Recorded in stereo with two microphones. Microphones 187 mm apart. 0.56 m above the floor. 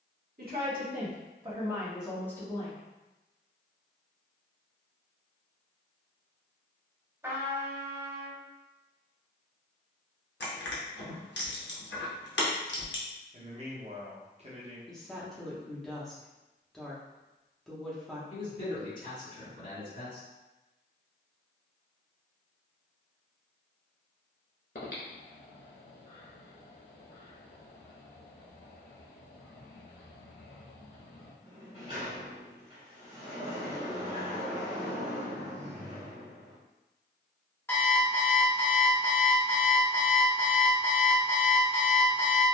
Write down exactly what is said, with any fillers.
She tried to think, but her mind was almost a blank. In the meanwhile, Kennedy... He sat till it grew dusk, dark, the wood fire... He was bitterly taciturn when at his best.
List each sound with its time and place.
0.4 s a woman speaking: 55° right (ahead or behind), 1.3 m; by 2.8 s 35° left (ahead or behind), 0.9 m
7.2 s a trumpet: 15° right (ahead or behind), 0.8 m
10.4 s crushing: 70° left (ahead or behind), 0.7 m
13.3 s a man speaking: 35° right (ahead or behind), 0.8 m
14.9 s a woman speaking: centre (ahead or behind), 0.7 m
18.3 s a man speaking: 45° left (ahead or behind), 1.9 m
24.8 s breathing: 65° left (ahead or behind), 1.1 m
31.4 s a sliding door: 35° right (ahead or behind), 1.6 m
37.7 s an alarm clock: 10° left (ahead or behind), 0.7 m